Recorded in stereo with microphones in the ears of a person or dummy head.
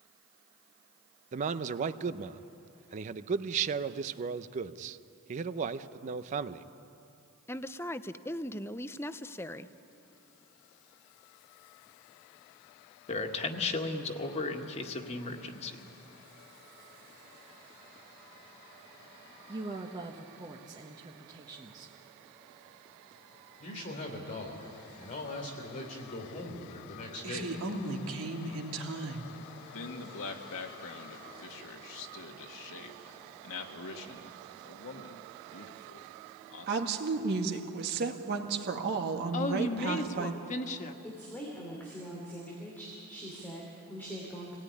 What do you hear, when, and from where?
1.3 s a man speaking: 40° right (ahead or behind), 0.8 m
7.5 s a woman speaking: 15° left (ahead or behind), 0.7 m
13.1 s a man speaking: 35° left (ahead or behind), 1.9 m
19.5 s a woman speaking: 25° right (ahead or behind), 1.4 m
23.6 s a man speaking: 35° left (ahead or behind), 3.5 m
27.2 s a woman speaking: 80° right, 3 m
29.7 s a man speaking: 75° left (ahead or behind), 1.9 m
36.7 s a woman speaking: 60° right (ahead or behind), 2 m
39.3 s a woman speaking: 45° left (ahead or behind), 1.9 m
41.0 s a woman speaking: 10° left (ahead or behind), 3 m